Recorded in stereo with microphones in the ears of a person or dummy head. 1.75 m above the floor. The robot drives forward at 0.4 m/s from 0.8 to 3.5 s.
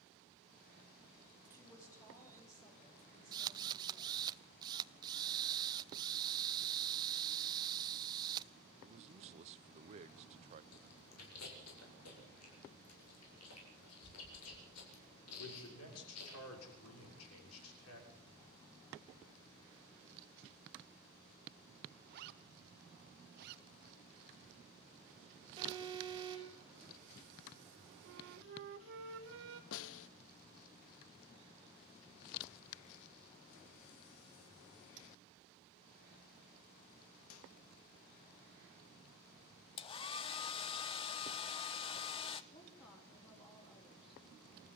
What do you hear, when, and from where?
1.5 s a woman speaking: 20° left (ahead or behind), 8.5 m
3.3 s a drill: 20° right (ahead or behind), 0.8 m
8.8 s a man speaking: 35° right (ahead or behind), 0.8 m
10.7 s chewing: 90° left, 8 m
15.4 s a man speaking: 85° left, 6.5 m
22.1 s a zipper: 55° right (ahead or behind), 1.1 m
25.6 s an alarm: 25° right (ahead or behind), 5.5 m
28.1 s a flute: 70° right (ahead or behind), 1.9 m
29.7 s a snare drum: 70° left (ahead or behind), 0.7 m
35.0 s cutlery clinking: 40° right (ahead or behind), 5 m
37.3 s a microwave: 75° left (ahead or behind), 2 m
39.8 s a hair dryer: 30° left (ahead or behind), 1.0 m
42.5 s a woman speaking: 30° left (ahead or behind), 5 m